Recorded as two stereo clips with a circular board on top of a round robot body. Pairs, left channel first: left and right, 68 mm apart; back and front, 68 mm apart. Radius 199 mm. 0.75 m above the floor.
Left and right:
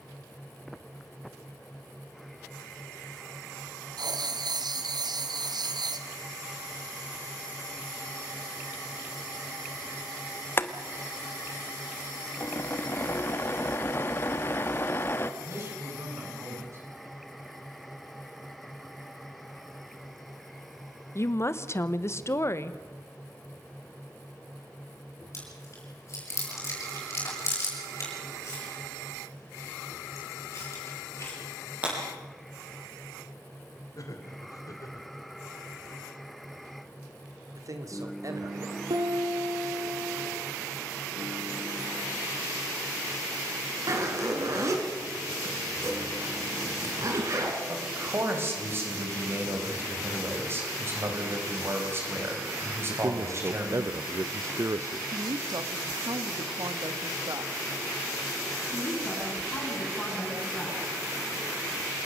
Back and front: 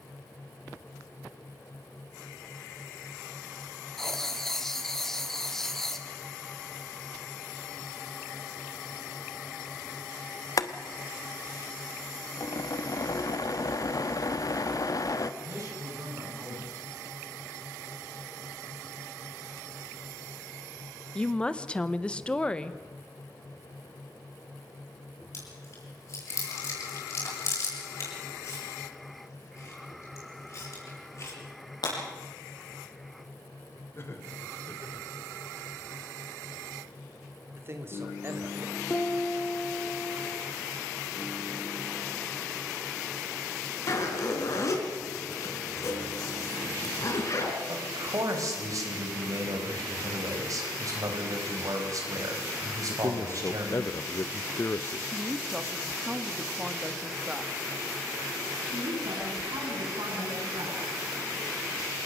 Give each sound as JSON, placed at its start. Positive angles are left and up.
{"t": 4.0, "sound": "writing", "azimuth_deg": -95, "distance_m": 1.6}
{"t": 10.6, "sound": "boiling", "azimuth_deg": 145, "distance_m": 1.2}
{"t": 15.4, "sound": "a man speaking", "azimuth_deg": -50, "distance_m": 9.5}
{"t": 21.1, "sound": "a woman speaking", "azimuth_deg": 110, "distance_m": 1.2}
{"t": 25.3, "sound": "chewing", "azimuth_deg": 135, "distance_m": 7.5}
{"t": 31.8, "sound": "breaking glass", "azimuth_deg": -165, "distance_m": 8.5}
{"t": 34.0, "sound": "laughter", "azimuth_deg": 125, "distance_m": 3.5}
{"t": 37.6, "sound": "a man speaking", "azimuth_deg": -55, "distance_m": 2.5}
{"t": 38.9, "sound": "a piano", "azimuth_deg": -110, "distance_m": 2.5}
{"t": 43.9, "sound": "a zipper", "azimuth_deg": -135, "distance_m": 3.5}
{"t": 47.7, "sound": "a man speaking", "azimuth_deg": -35, "distance_m": 5.0}
{"t": 52.9, "sound": "a man speaking", "azimuth_deg": -130, "distance_m": 0.7}
{"t": 55.1, "sound": "a woman speaking", "azimuth_deg": -85, "distance_m": 1.7}
{"t": 58.7, "sound": "a woman speaking", "azimuth_deg": 20, "distance_m": 7.5}